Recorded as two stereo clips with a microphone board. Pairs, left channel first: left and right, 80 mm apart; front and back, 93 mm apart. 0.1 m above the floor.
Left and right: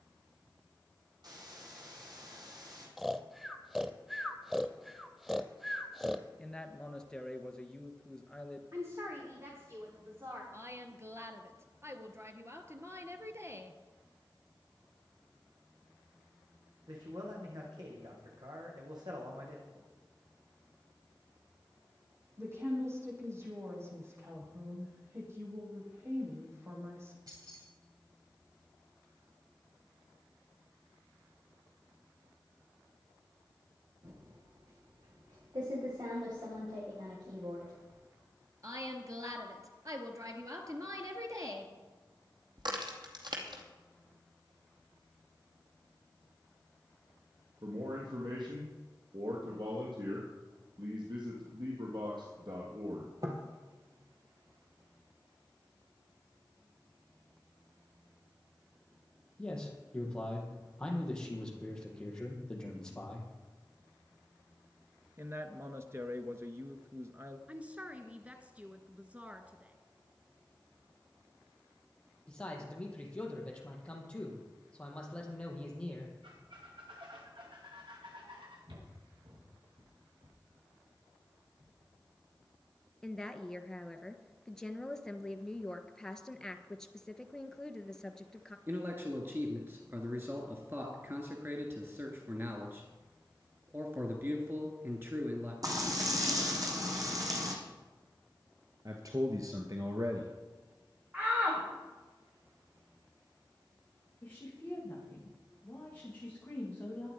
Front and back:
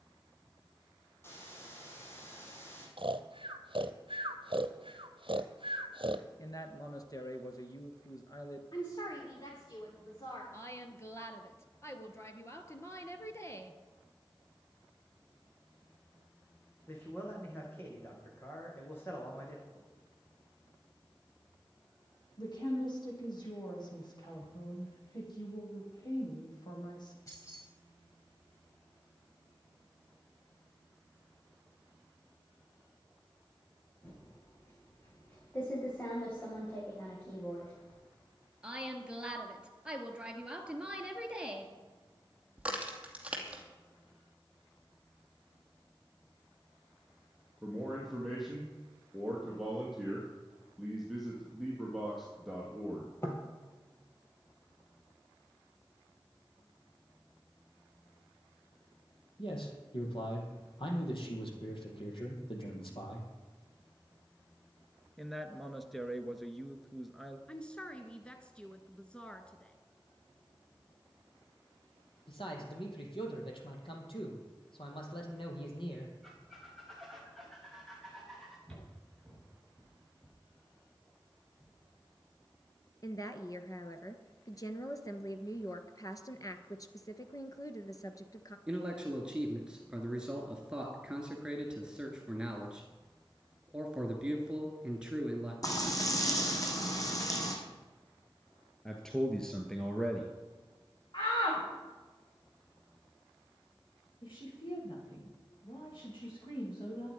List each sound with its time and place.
1.2 s a hiss: 60° right, 4 m
3.0 s snoring: 175° right, 1.0 m
6.4 s a man speaking: 15° left, 1.7 m
8.7 s a woman speaking: 40° right, 8 m
10.5 s a woman speaking: 45° right, 1.6 m
16.9 s a man speaking: 65° right, 5 m
22.4 s a woman speaking: 35° right, 6 m
27.3 s keys jangling: 50° right, 9 m
34.0 s typing on a keyboard: 65° right, 6 m
38.6 s a woman speaking: 105° right, 2.5 m
42.6 s a crack: 105° right, 2.5 m
47.6 s a man speaking: 90° right, 3.5 m
53.2 s knocking: 60° right, 2.5 m
59.4 s a man speaking: 10° left, 4 m
65.2 s a man speaking: 90° right, 1.3 m
67.5 s a woman speaking: 55° right, 1.1 m
72.3 s a man speaking: 15° left, 4 m
76.2 s a squeak: 90° right, 4.5 m
78.7 s footsteps: 80° right, 8.5 m; by 81.8 s 85° right, 9.5 m
83.0 s a woman speaking: 10° left, 1.4 m
88.7 s a man speaking: 110° right, 1.8 m
95.6 s frying: 50° right, 3 m
98.8 s a man speaking: 80° right, 1.6 m
101.1 s a shout: 20° right, 5 m
104.2 s a woman speaking: 25° left, 8.5 m